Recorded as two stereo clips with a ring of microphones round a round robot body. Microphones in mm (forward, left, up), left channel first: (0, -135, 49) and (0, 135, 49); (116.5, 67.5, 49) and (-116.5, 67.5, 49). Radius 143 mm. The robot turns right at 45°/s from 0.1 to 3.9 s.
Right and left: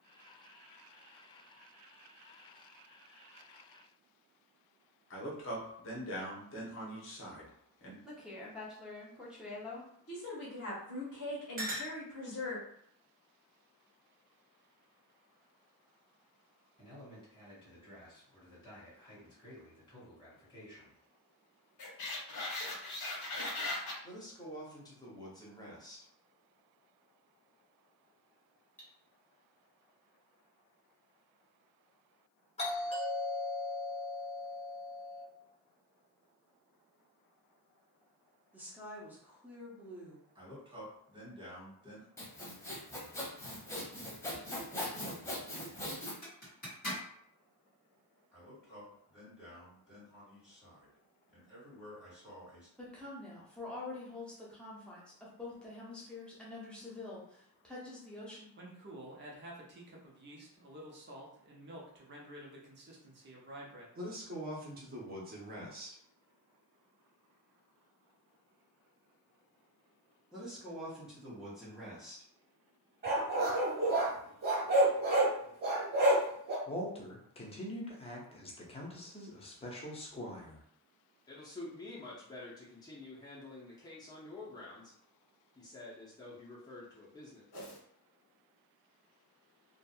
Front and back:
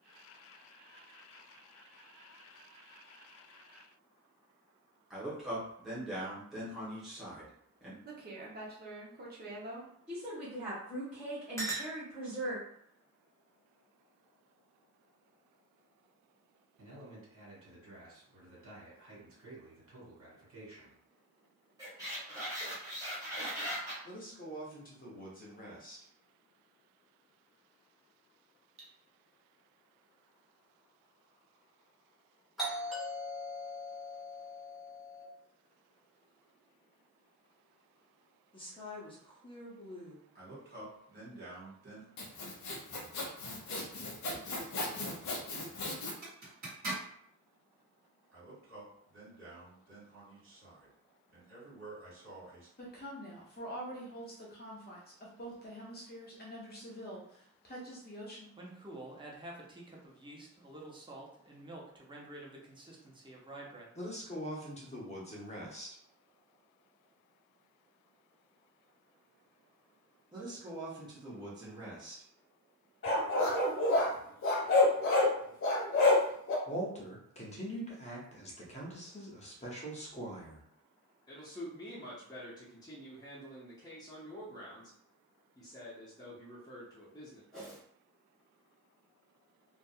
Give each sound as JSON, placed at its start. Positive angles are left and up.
{"t": 5.1, "sound": "a man speaking", "azimuth_deg": -90, "distance_m": 1.0}
{"t": 8.1, "sound": "a woman speaking", "azimuth_deg": 175, "distance_m": 1.0}
{"t": 10.1, "sound": "a woman speaking", "azimuth_deg": -95, "distance_m": 1.3}
{"t": 11.6, "sound": "a clink", "azimuth_deg": 70, "distance_m": 0.7}
{"t": 16.8, "sound": "a man speaking", "azimuth_deg": -165, "distance_m": 1.9}
{"t": 21.8, "sound": "a squeak", "azimuth_deg": -105, "distance_m": 1.1}
{"t": 24.0, "sound": "a man speaking", "azimuth_deg": -20, "distance_m": 0.9}
{"t": 28.8, "sound": "cutlery clinking", "azimuth_deg": -170, "distance_m": 0.9}
{"t": 32.6, "sound": "a doorbell", "azimuth_deg": -90, "distance_m": 1.2}
{"t": 38.5, "sound": "a woman speaking", "azimuth_deg": 15, "distance_m": 0.8}
{"t": 40.4, "sound": "a man speaking", "azimuth_deg": 155, "distance_m": 1.5}
{"t": 42.2, "sound": "sawing", "azimuth_deg": -10, "distance_m": 0.5}
{"t": 46.2, "sound": "a zipper", "azimuth_deg": -140, "distance_m": 1.8}
{"t": 48.3, "sound": "a man speaking", "azimuth_deg": -170, "distance_m": 2.0}
{"t": 52.8, "sound": "a woman speaking", "azimuth_deg": -5, "distance_m": 0.9}
{"t": 58.6, "sound": "a man speaking", "azimuth_deg": 115, "distance_m": 0.9}
{"t": 64.0, "sound": "a man speaking", "azimuth_deg": 50, "distance_m": 0.9}
{"t": 70.3, "sound": "a man speaking", "azimuth_deg": 175, "distance_m": 1.1}
{"t": 73.0, "sound": "a dog barking", "azimuth_deg": 35, "distance_m": 0.8}
{"t": 76.7, "sound": "a man speaking", "azimuth_deg": -40, "distance_m": 0.7}
{"t": 81.3, "sound": "a man speaking", "azimuth_deg": -40, "distance_m": 0.7}
{"t": 87.5, "sound": "a whoosh", "azimuth_deg": -90, "distance_m": 0.9}